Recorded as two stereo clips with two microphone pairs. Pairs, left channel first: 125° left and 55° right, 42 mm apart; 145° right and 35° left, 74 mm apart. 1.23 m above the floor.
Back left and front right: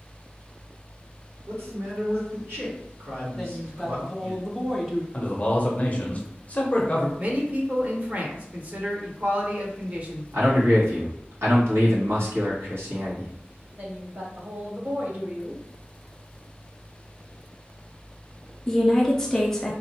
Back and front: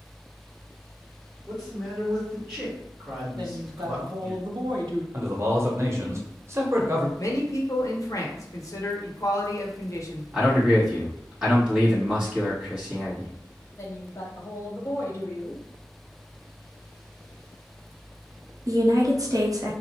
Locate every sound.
1.5 s a man speaking: 35° right, 1.8 m
3.4 s a woman speaking: 35° left, 1.2 m
5.1 s a man speaking: 80° left, 0.9 m
7.2 s a man speaking: 100° right, 1.0 m
10.3 s a man speaking: 40° right, 2.5 m
13.8 s a woman speaking: 95° right, 1.2 m
18.7 s a woman speaking: 50° left, 0.7 m